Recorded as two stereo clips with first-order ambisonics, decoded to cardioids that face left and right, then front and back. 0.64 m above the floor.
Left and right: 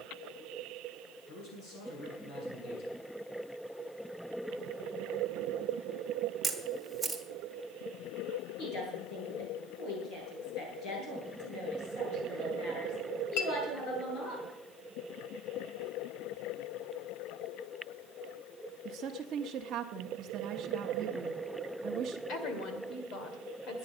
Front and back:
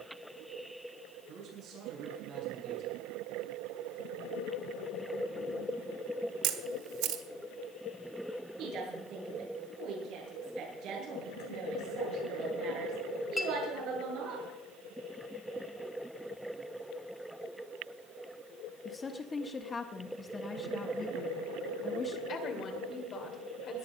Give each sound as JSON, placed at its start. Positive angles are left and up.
{"t": 1.3, "sound": "a man speaking", "azimuth_deg": 130, "distance_m": 9.0}
{"t": 6.4, "sound": "a camera shutter", "azimuth_deg": 180, "distance_m": 1.4}
{"t": 8.6, "sound": "a woman speaking", "azimuth_deg": 135, "distance_m": 9.0}
{"t": 13.4, "sound": "a clink", "azimuth_deg": 80, "distance_m": 1.8}
{"t": 18.9, "sound": "a woman speaking", "azimuth_deg": -55, "distance_m": 0.8}
{"t": 22.3, "sound": "a woman speaking", "azimuth_deg": 55, "distance_m": 2.5}